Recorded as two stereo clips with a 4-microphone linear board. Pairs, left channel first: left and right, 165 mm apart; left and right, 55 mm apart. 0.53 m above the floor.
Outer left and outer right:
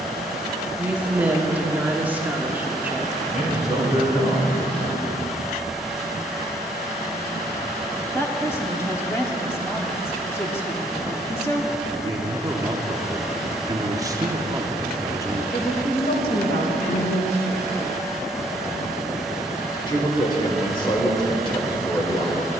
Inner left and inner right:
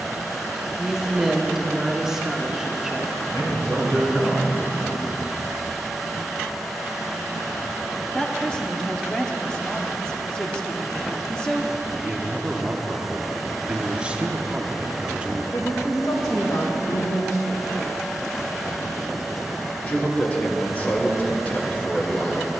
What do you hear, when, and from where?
0.8 s a woman speaking: 10° right (ahead or behind), 1.0 m
3.2 s a man speaking: 50° left (ahead or behind), 3.5 m
8.1 s a woman speaking: 15° left (ahead or behind), 0.9 m
12.0 s a man speaking: 20° right (ahead or behind), 0.8 m
15.5 s a woman speaking: 65° left (ahead or behind), 1.9 m
19.9 s a man speaking: 30° left (ahead or behind), 1.6 m